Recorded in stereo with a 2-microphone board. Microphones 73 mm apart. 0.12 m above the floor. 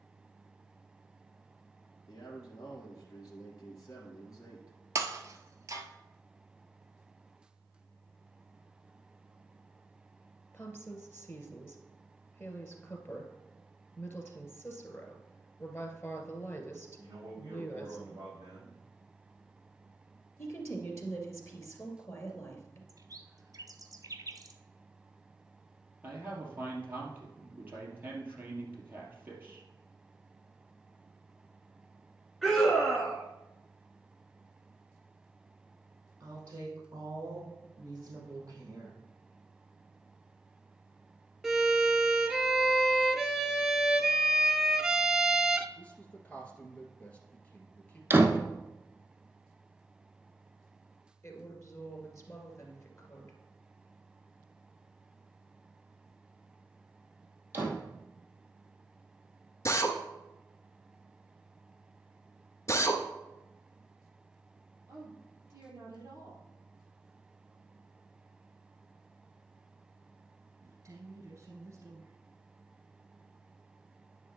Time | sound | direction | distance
2.1 | a man speaking | 50° left (ahead or behind) | 2 m
5.0 | breaking glass | 40° right (ahead or behind) | 1.1 m
10.5 | a woman speaking | 35° left (ahead or behind) | 1.7 m
17.0 | a man speaking | 50° right (ahead or behind) | 5 m
20.4 | a woman speaking | 40° left (ahead or behind) | 2 m
22.9 | a bird | 55° right (ahead or behind) | 0.9 m
26.0 | a man speaking | 25° right (ahead or behind) | 3 m
32.4 | a scream | centre (ahead or behind) | 1.5 m
36.2 | a woman speaking | 45° right (ahead or behind) | 4.5 m
41.4 | a violin | 5° right (ahead or behind) | 0.6 m
45.8 | a man speaking | 15° left (ahead or behind) | 2.5 m
48.1 | a door slam | 30° right (ahead or behind) | 0.9 m
51.2 | a woman speaking | 40° left (ahead or behind) | 2 m
57.5 | a door slam | 30° right (ahead or behind) | 2.0 m
59.6 | a drill | 40° left (ahead or behind) | 1.0 m
64.9 | a woman speaking | 35° right (ahead or behind) | 4 m
70.6 | a woman speaking | 40° right (ahead or behind) | 1.5 m